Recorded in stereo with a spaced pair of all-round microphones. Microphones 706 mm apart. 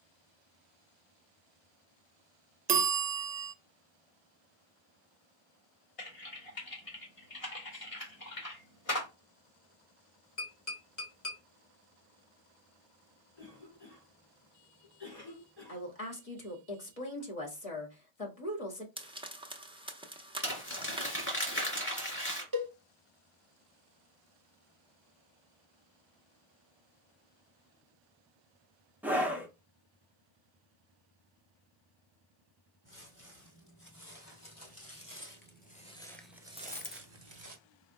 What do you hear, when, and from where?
2.7 s a bell: 80° right, 0.7 m
6.0 s typing on a keyboard: 55° left (ahead or behind), 1.6 m
10.4 s tapping: 40° left (ahead or behind), 2 m
13.4 s a cough: 35° left (ahead or behind), 2.5 m
15.7 s a woman speaking: 55° left (ahead or behind), 1.6 m
19.0 s frying: 10° right (ahead or behind), 0.7 m
20.4 s crumpling: 25° left (ahead or behind), 3 m
22.5 s a cowbell: 35° right (ahead or behind), 0.5 m
29.0 s a scream: 5° right (ahead or behind), 0.7 m
32.9 s footsteps: 25° left (ahead or behind), 3.5 m; by 37.6 s 30° right (ahead or behind), 1.3 m
36.6 s a dropped coin: 25° left (ahead or behind), 0.6 m